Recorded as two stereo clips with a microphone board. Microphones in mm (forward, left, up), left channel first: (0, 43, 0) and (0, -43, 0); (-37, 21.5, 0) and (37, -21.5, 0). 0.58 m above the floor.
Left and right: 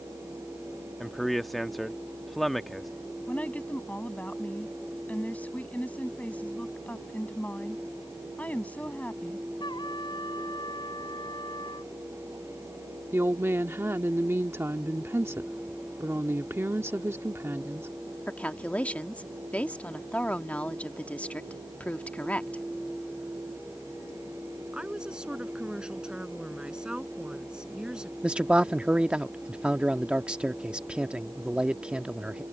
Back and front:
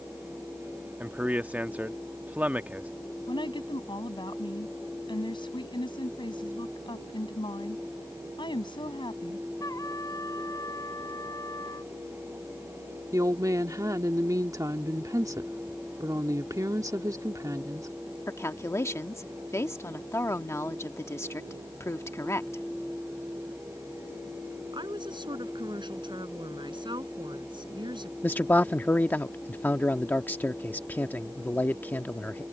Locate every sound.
1.0 s a man speaking: 5° left
3.3 s a woman speaking: 160° left
9.6 s a trumpet: 110° left
13.1 s a woman speaking: 45° right
18.3 s a woman speaking: 145° left
24.7 s a woman speaking: 10° right
28.2 s a man speaking: 160° right